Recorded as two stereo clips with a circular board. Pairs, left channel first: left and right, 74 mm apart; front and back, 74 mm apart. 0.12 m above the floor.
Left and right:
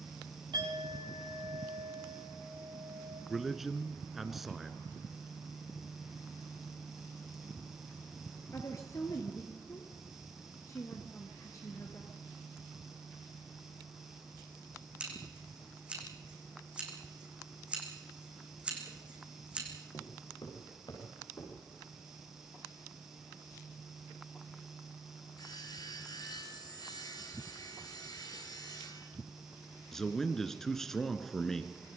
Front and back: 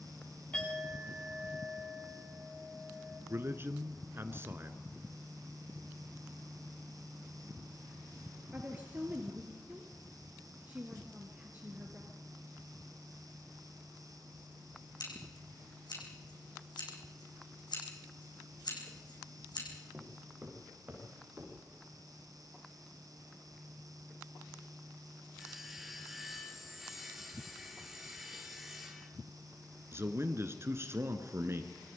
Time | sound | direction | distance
0.5 | a clink | 80° right | 8 m
3.3 | a man speaking | 175° right | 1.3 m
8.5 | a woman speaking | 120° left | 2.5 m
15.0 | scissors | 15° right | 6 m
19.9 | footsteps | 105° left | 7.5 m
25.4 | sawing | 95° left | 3 m
29.9 | a man speaking | 170° left | 1.7 m